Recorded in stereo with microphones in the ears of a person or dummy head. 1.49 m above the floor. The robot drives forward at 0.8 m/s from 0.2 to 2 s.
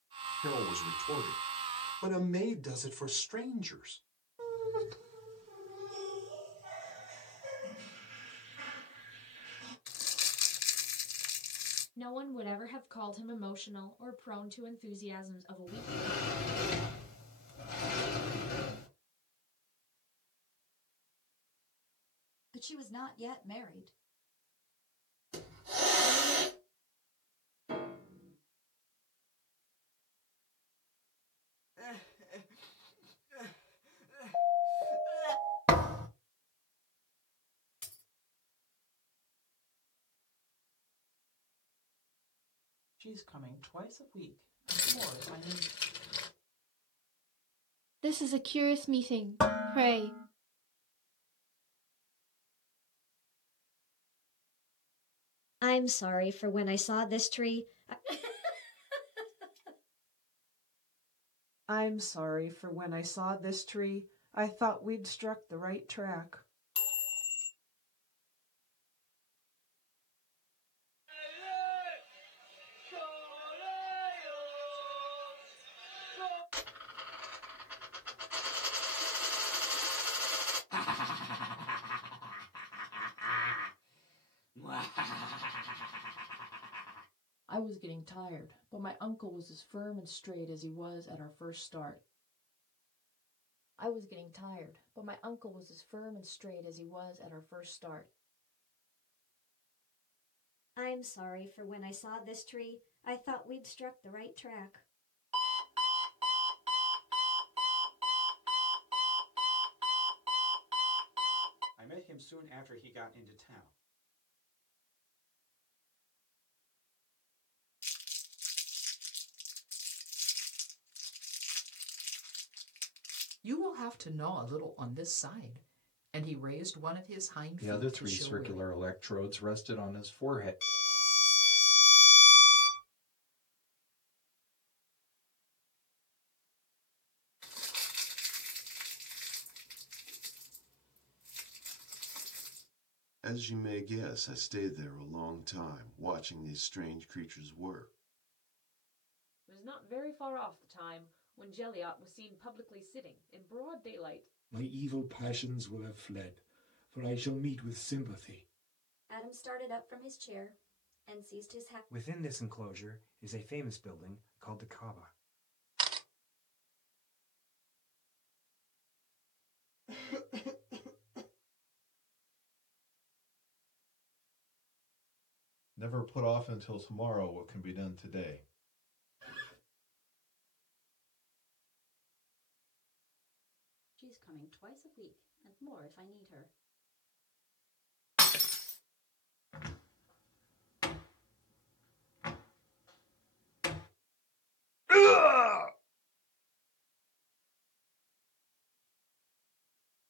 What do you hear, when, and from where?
0.4 s a man speaking: 10° right (ahead or behind), 1.0 m; by 4.0 s 5° right (ahead or behind), 2.5 m
4.4 s laughter: 35° right (ahead or behind), 0.7 m
9.9 s crumpling: 75° left (ahead or behind), 0.9 m
12.0 s a woman speaking: 25° left (ahead or behind), 1.6 m
15.7 s a sliding door: 55° left (ahead or behind), 1.0 m
22.5 s a woman speaking: 20° left (ahead or behind), 1.6 m
25.3 s a hiss: 35° right (ahead or behind), 1.4 m
27.7 s a piano: 30° right (ahead or behind), 2.5 m
31.8 s crying: 10° left (ahead or behind), 1.5 m
34.3 s an alarm: 10° right (ahead or behind), 2.5 m
35.7 s a thud: 10° right (ahead or behind), 0.9 m
37.8 s a dropped coin: 5° left (ahead or behind), 2.5 m
43.0 s a woman speaking: 20° right (ahead or behind), 3 m
44.7 s keys jangling: 30° left (ahead or behind), 0.5 m
48.0 s a woman speaking: 30° right (ahead or behind), 0.5 m
49.4 s dishes clattering: centre (ahead or behind), 2.0 m
55.6 s a woman speaking: 35° left (ahead or behind), 0.6 m
58.0 s a giggle: centre (ahead or behind), 1.7 m
61.7 s a woman speaking: 20° right (ahead or behind), 1.0 m
66.8 s a chime: 30° left (ahead or behind), 1.0 m
71.1 s singing: 35° right (ahead or behind), 1.3 m
76.5 s a dropped coin: 10° right (ahead or behind), 3 m
80.7 s laughter: 15° left (ahead or behind), 1.0 m
87.5 s a woman speaking: 15° left (ahead or behind), 2.0 m
93.8 s a woman speaking: 15° right (ahead or behind), 1.0 m
100.8 s a woman speaking: 40° left (ahead or behind), 1.2 m
105.3 s an alarm clock: 35° right (ahead or behind), 1.6 m
111.8 s a man speaking: 20° right (ahead or behind), 2.5 m
117.8 s crumpling: 5° left (ahead or behind), 0.5 m
123.4 s a woman speaking: 60° right (ahead or behind), 0.9 m
127.6 s a man speaking: 10° left (ahead or behind), 2.0 m
130.6 s a violin: 70° left (ahead or behind), 1.1 m
137.4 s crumpling: centre (ahead or behind), 2 m
143.2 s a man speaking: 80° right, 0.8 m
149.5 s a woman speaking: centre (ahead or behind), 3 m
154.5 s a man speaking: 30° right (ahead or behind), 2.5 m
159.1 s a woman speaking: 15° right (ahead or behind), 3 m
161.9 s a man speaking: 5° left (ahead or behind), 0.8 m
165.8 s a camera shutter: 30° right (ahead or behind), 0.6 m
169.9 s a cough: 15° right (ahead or behind), 1.4 m
175.8 s a man speaking: 30° left (ahead or behind), 1.2 m
179.2 s a guitar: 25° right (ahead or behind), 2.5 m
184.0 s a woman speaking: 5° right (ahead or behind), 3.5 m
188.2 s breaking glass: 5° left (ahead or behind), 0.7 m
189.5 s a cupboard door: 20° left (ahead or behind), 0.8 m
194.9 s a scream: 10° left (ahead or behind), 0.7 m